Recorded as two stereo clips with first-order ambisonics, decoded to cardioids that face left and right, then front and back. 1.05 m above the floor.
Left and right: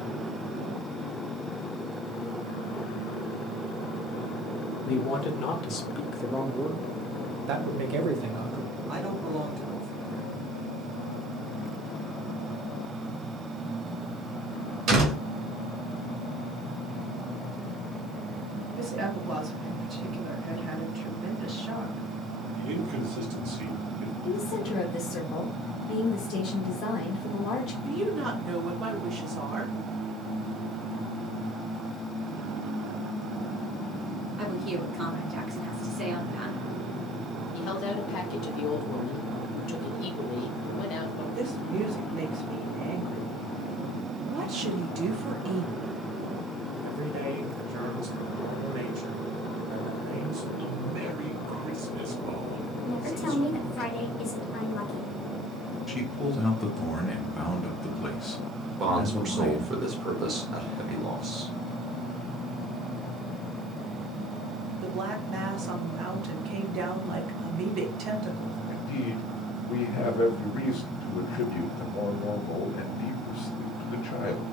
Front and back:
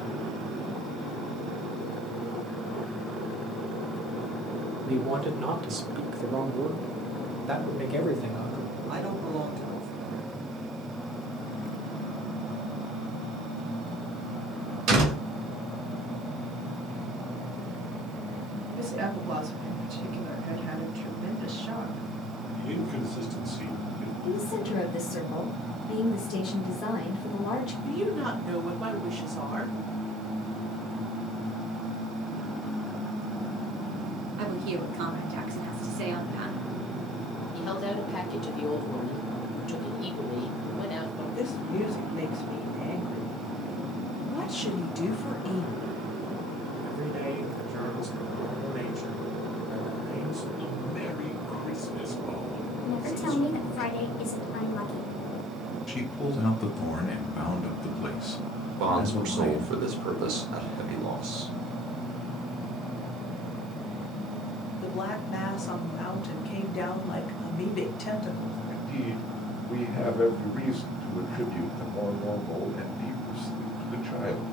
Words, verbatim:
We wanted not to speak the wrong word. That would make everything ugly. I don't belong to North America. Miss Appleblossom in particular had had a tremendous shock. The inconsistency. In the center of this circle, being the station designed for the large... Do you not know what my wishes are? I will hear what Comrade Jackson has to say on that. He held out a package of the old woman, took it eagerly, and went out. This music makes me angry. What should he do for Amy? Every day, the journals from Mother Nature, and the names of the Merry Christmas ball. Never tell me that Friday isn't unlucky. She pulled out the thorn and bound up the place. Bonds were sold for this purpose at a heavy loss. The black mass on the mountain came down like amoebic tentacles. Indeed, we have every reason to attribute the more normal and deeper sleep to the child.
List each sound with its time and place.
4.8 s a man speaking: 120° left, 1.0 m; by 8.8 s 90° right, 1.3 m
8.9 s a man speaking: 135° right, 1.1 m
14.9 s a door slam: 135° right, 1.5 m
18.8 s a woman speaking: 155° right, 1.8 m
22.5 s a man speaking: 100° right, 1.5 m
24.2 s a woman speaking: 45° left, 1.0 m
27.8 s a woman speaking: 130° right, 0.8 m
34.4 s a woman speaking: 160° right, 1.5 m
37.5 s a woman speaking: 60° left, 0.7 m
41.3 s a woman speaking: 60° right, 1.2 m
44.2 s a woman speaking: 55° right, 0.5 m
46.8 s a man speaking: 105° right, 1.6 m
50.6 s a man speaking: 85° right, 1.7 m
52.8 s a woman speaking: 30° left, 1.1 m
55.9 s a man speaking: 5° left, 0.8 m
58.8 s a man speaking: 155° right, 1.2 m
64.8 s a woman speaking: 55° right, 1.0 m
68.7 s a man speaking: 85° left, 1.3 m